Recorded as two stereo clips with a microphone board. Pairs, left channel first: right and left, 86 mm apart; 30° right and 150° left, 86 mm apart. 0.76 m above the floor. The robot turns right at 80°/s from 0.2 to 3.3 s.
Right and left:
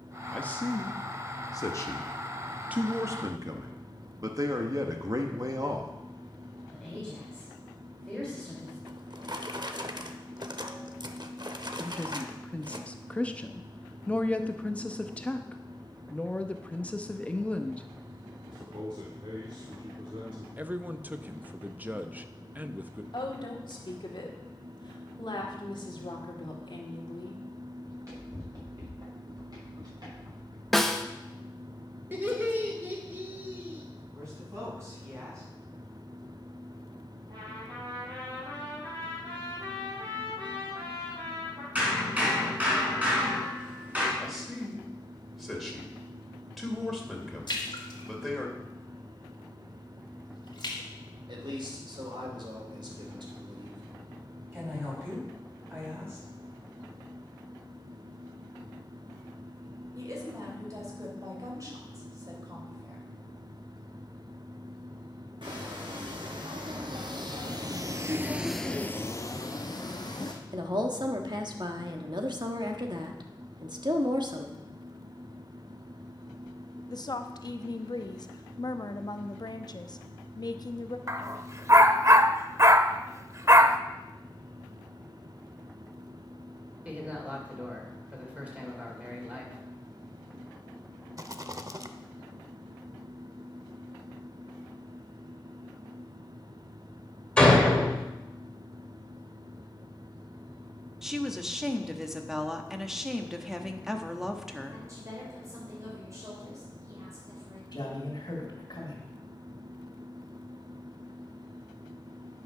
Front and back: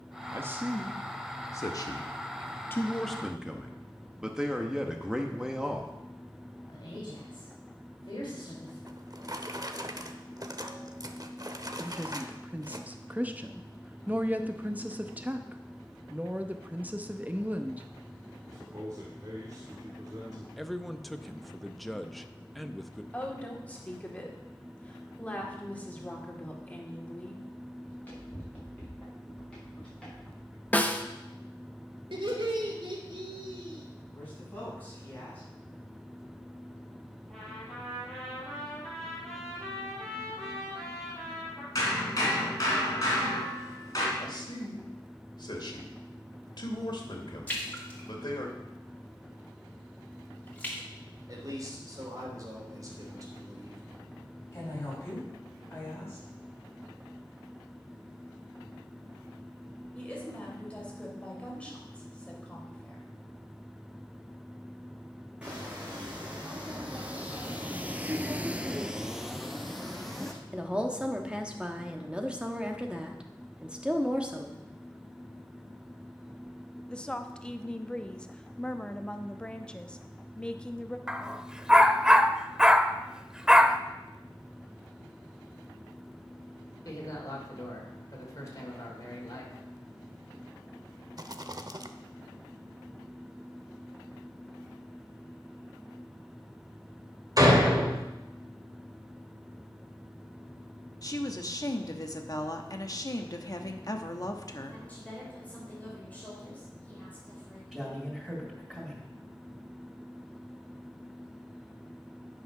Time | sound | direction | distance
0.3 | a man speaking | 170° right | 0.9 m
6.7 | a woman speaking | 5° left | 3.5 m
8.9 | a drawer | 110° left | 0.7 m
11.8 | a woman speaking | 155° right | 0.7 m
18.5 | a man speaking | 105° left | 1.6 m
20.6 | a man speaking | 60° left | 0.6 m
23.1 | a woman speaking | 100° right | 1.9 m
27.8 | running footsteps | 35° left | 5.5 m
30.7 | a snare drum | 10° right | 0.7 m
32.1 | laughter | 155° left | 2.5 m
34.1 | a man speaking | 35° left | 6 m
37.3 | a trumpet | 55° left | 4.5 m
41.8 | hammering | 20° left | 3.5 m
44.2 | a man speaking | straight ahead | 2.5 m
47.5 | a splash | 100° right | 2.0 m
51.3 | a man speaking | 105° left | 3 m
54.5 | a woman speaking | 25° left | 5.5 m
60.0 | a woman speaking | 45° left | 3 m
65.4 | footsteps | 70° left | 3.5 m
70.5 | a woman speaking | 75° left | 1.2 m
76.9 | a woman speaking | 105° right | 0.7 m
81.1 | a dog barking | 75° left | 0.5 m
86.8 | a man speaking | 15° left | 3 m
91.2 | a rattle | 125° left | 0.6 m
97.4 | a door slam | 170° right | 2 m
101.0 | a woman speaking | 5° left | 1.0 m
104.7 | a woman speaking | 40° left | 3.5 m
107.7 | a man speaking | 120° right | 2.5 m